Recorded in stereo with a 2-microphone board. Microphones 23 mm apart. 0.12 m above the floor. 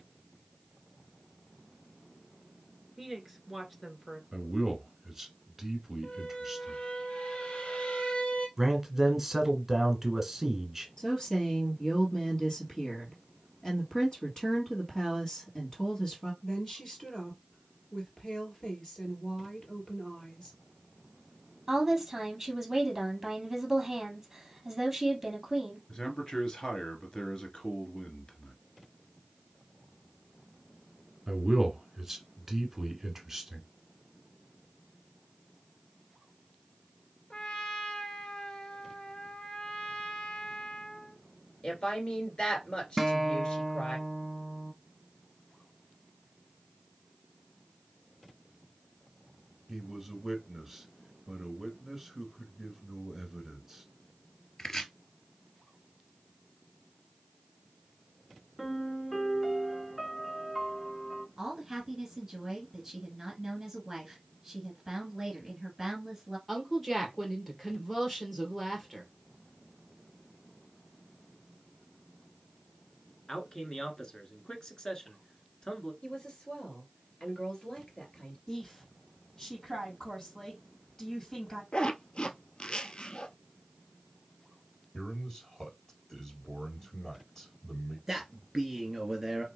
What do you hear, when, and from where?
3.0 s a woman speaking: 5° right (ahead or behind), 1.4 m
4.3 s a man speaking: 15° right (ahead or behind), 1.3 m
6.0 s a squeak: 60° left (ahead or behind), 1.2 m
8.6 s a man speaking: 15° right (ahead or behind), 1.3 m
11.0 s a woman speaking: 30° left (ahead or behind), 3 m
16.4 s a woman speaking: 25° left (ahead or behind), 3 m
21.7 s a woman speaking: 10° right (ahead or behind), 2.5 m
25.9 s a man speaking: 40° left (ahead or behind), 1.5 m
31.3 s a man speaking: 15° right (ahead or behind), 1.2 m
37.3 s a trumpet: 35° left (ahead or behind), 1.0 m
41.6 s a woman speaking: 45° left (ahead or behind), 2.5 m
43.0 s a guitar: 5° left (ahead or behind), 0.5 m
49.7 s a man speaking: 5° right (ahead or behind), 1.4 m
54.6 s chopping: 25° left (ahead or behind), 0.8 m
58.6 s a piano: 15° left (ahead or behind), 0.9 m
61.4 s a woman speaking: 10° right (ahead or behind), 1.6 m
66.5 s a woman speaking: 5° left (ahead or behind), 2 m
73.3 s a man speaking: 35° left (ahead or behind), 1.2 m
76.0 s a woman speaking: 40° left (ahead or behind), 2.5 m
78.5 s a woman speaking: 25° left (ahead or behind), 3.5 m
81.7 s a zipper: 50° left (ahead or behind), 0.7 m
84.9 s a man speaking: 20° left (ahead or behind), 3.5 m
88.1 s a man speaking: 15° right (ahead or behind), 2.5 m